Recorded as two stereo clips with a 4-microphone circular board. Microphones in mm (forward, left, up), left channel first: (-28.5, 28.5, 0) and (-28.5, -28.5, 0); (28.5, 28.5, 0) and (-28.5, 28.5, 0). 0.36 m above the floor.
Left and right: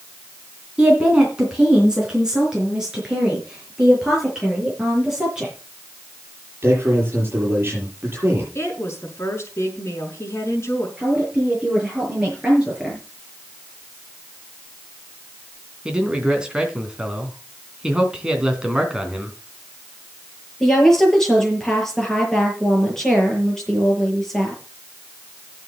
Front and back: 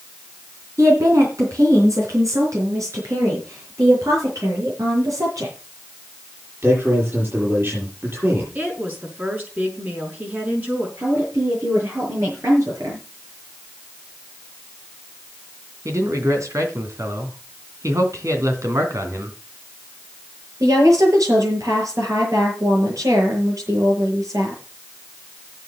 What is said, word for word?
He had been at the pains of consulting Mister Perry, the apothecary, on the subject. Take, for instance, the relation between. It was the first big meal he had enjoyed. How would it be if you were to help me make friends with her? He didn't regret striking the fellow. He hoped he had left a mark on him. The youngest of the children passed the high-backed walnut chair in which the old lady sat.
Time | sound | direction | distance
0.8 | a woman speaking | 160° right | 3 m
6.6 | a man speaking | 140° right | 7 m
8.6 | a woman speaking | 130° left | 5 m
11.0 | a woman speaking | 165° right | 7 m
15.8 | a man speaking | 165° right | 3 m
20.6 | a woman speaking | 175° left | 6.5 m